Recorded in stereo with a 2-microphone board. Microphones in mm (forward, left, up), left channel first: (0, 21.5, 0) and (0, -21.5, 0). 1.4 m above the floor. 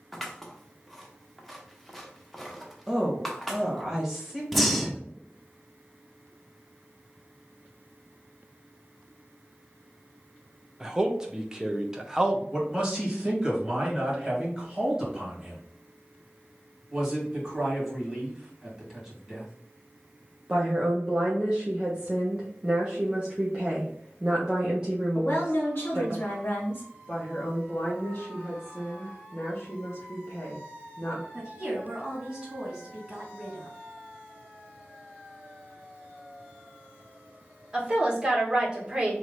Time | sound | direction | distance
0.1 | scissors | 5° left (ahead or behind) | 0.9 m
2.9 | a woman speaking | 5° right (ahead or behind) | 1.9 m
4.5 | breathing | 5° left (ahead or behind) | 0.6 m
10.8 | a man speaking | 15° right (ahead or behind) | 0.8 m
12.5 | a man speaking | 15° right (ahead or behind) | 2 m
16.9 | a man speaking | 10° right (ahead or behind) | 2 m
20.5 | a woman speaking | 20° right (ahead or behind) | 0.8 m
25.1 | a woman speaking | 55° left (ahead or behind) | 0.9 m
27.1 | a woman speaking | 45° left (ahead or behind) | 1.1 m
31.3 | a woman speaking | 20° right (ahead or behind) | 2.5 m
37.7 | a woman speaking | 25° right (ahead or behind) | 1.9 m